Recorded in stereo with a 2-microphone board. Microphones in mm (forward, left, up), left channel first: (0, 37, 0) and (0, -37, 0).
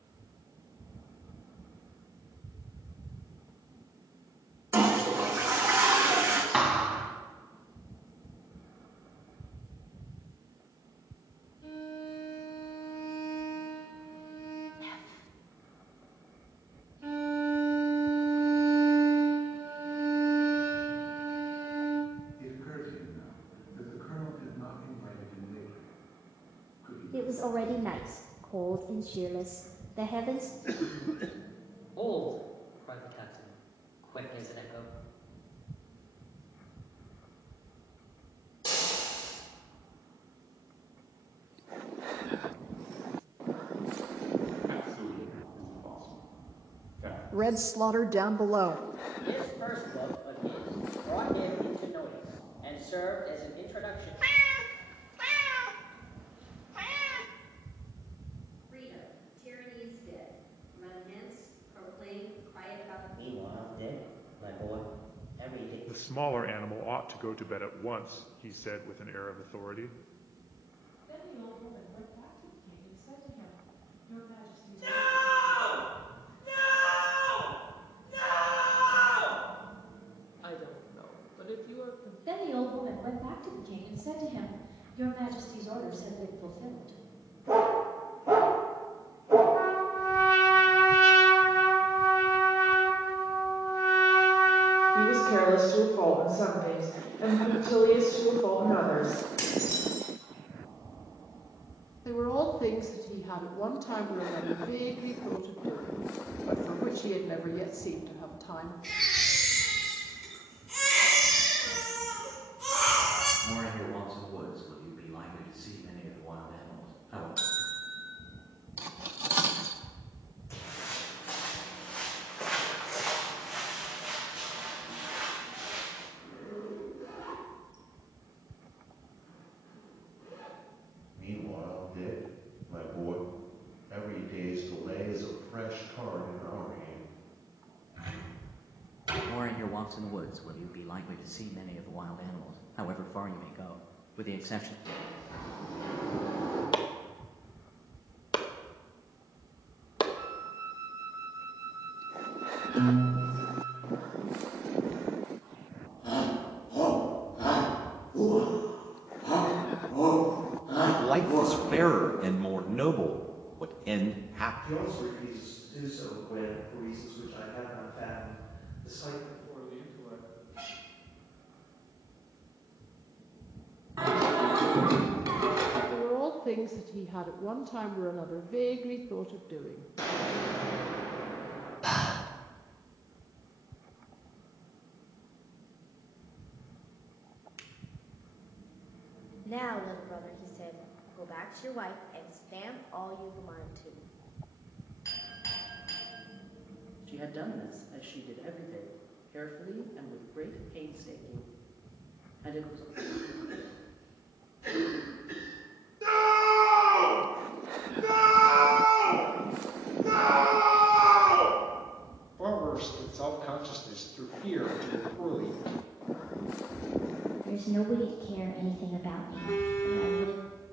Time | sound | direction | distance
4.7 | a toilet flushing | 35° right (ahead or behind) | 1.5 m
6.5 | a thud | 10° right (ahead or behind) | 1.6 m
11.6 | a violin | 80° left | 1.6 m
14.8 | whispering | 50° left (ahead or behind) | 1.0 m
17.0 | a violin | 40° right (ahead or behind) | 1.7 m
22.4 | a man speaking | 45° left (ahead or behind) | 6.5 m
27.1 | a woman speaking | 25° right (ahead or behind) | 0.7 m
30.6 | a cough | 25° left (ahead or behind) | 0.6 m
32.0 | a man speaking | 85° left | 2 m
38.6 | frying | 85° left | 2.5 m
44.7 | a man speaking | 75° right (ahead or behind) | 3 m
47.3 | a woman speaking | 40° right (ahead or behind) | 0.5 m
49.2 | a man speaking | 75° left (ahead or behind) | 2.5 m
54.2 | a cat meowing | 15° right (ahead or behind) | 0.7 m
58.7 | a woman speaking | 10° right (ahead or behind) | 3.5 m
63.1 | a man speaking | 75° right (ahead or behind) | 3.5 m
65.9 | a man speaking | 25° left (ahead or behind) | 0.5 m
71.1 | a woman speaking | 60° left (ahead or behind) | 6.5 m
74.8 | a scream | 80° left | 5 m
80.4 | a woman speaking | 55° left (ahead or behind) | 1.3 m
82.3 | a woman speaking | 80° right | 3 m
87.5 | a dog barking | 35° right (ahead or behind) | 5.5 m
89.5 | a trumpet | 45° left (ahead or behind) | 1.7 m
95.0 | a woman speaking | 65° left (ahead or behind) | 1.9 m
99.4 | dishes clattering | 45° left (ahead or behind) | 2.5 m
102.0 | a woman speaking | 45° left (ahead or behind) | 1.3 m
108.8 | a baby crying | 5° left (ahead or behind) | 4.5 m
113.4 | a man speaking | 10° left (ahead or behind) | 3.5 m
117.4 | a bell | 15° left (ahead or behind) | 2.5 m
118.8 | cutlery clinking | 30° right (ahead or behind) | 0.7 m
120.5 | footsteps | 40° left (ahead or behind) | 3 m
126.2 | a zipper | 40° left (ahead or behind) | 2.5 m
131.2 | a man speaking | 35° right (ahead or behind) | 4.5 m
138.0 | a cupboard door | 80° right | 5 m
139.3 | a man speaking | 35° left (ahead or behind) | 0.9 m
144.8 | a sliding door | 70° left (ahead or behind) | 6.5 m
146.7 | chopping | 80° left | 0.7 m
150.2 | a flute | 45° right (ahead or behind) | 0.6 m
152.8 | a guitar | 75° right (ahead or behind) | 5.5 m
156.0 | a shout | 75° left (ahead or behind) | 2.5 m
160.9 | a man speaking | 5° right (ahead or behind) | 0.8 m
164.6 | a man speaking | 75° left (ahead or behind) | 4 m
169.2 | a man speaking | 10° right (ahead or behind) | 4.5 m
170.6 | a guitar | 40° right (ahead or behind) | 4 m
174.0 | singing | 60° right (ahead or behind) | 2.5 m
175.9 | a woman speaking | 5° left (ahead or behind) | 0.6 m
180.0 | an explosion | 55° left (ahead or behind) | 4.5 m
181.8 | breathing | 5° left (ahead or behind) | 0.8 m
187.6 | a finger snap | 40° right (ahead or behind) | 0.9 m
189.4 | a woman speaking | 30° left (ahead or behind) | 1.2 m
195.1 | a clink | 45° left (ahead or behind) | 4.5 m
197.1 | a woman speaking | 20° right (ahead or behind) | 1.6 m
202.9 | a cough | 35° right (ahead or behind) | 4 m
206.0 | a scream | 80° right | 3 m
212.4 | a man speaking | 10° left (ahead or behind) | 3 m
215.7 | a snare drum | 70° left (ahead or behind) | 1.1 m
217.4 | a woman speaking | 40° left (ahead or behind) | 1.2 m
219.3 | a phone buzzing | 40° left (ahead or behind) | 1.0 m